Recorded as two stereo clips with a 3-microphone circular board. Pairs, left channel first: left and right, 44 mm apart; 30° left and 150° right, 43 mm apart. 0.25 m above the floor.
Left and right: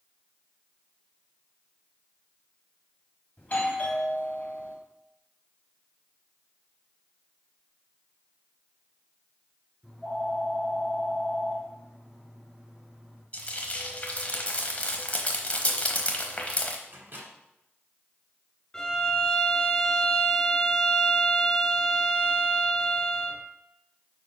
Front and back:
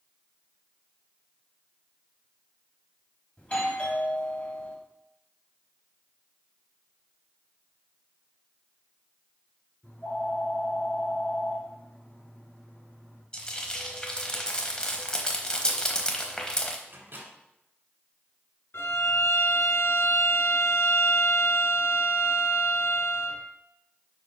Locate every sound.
3.4 s a doorbell: 65° left, 1.7 m
9.8 s a phone ringing: 10° right, 2 m
13.3 s frying: 85° left, 0.9 m
16.9 s a microwave: 125° right, 1.6 m
18.7 s a violin: 15° left, 0.8 m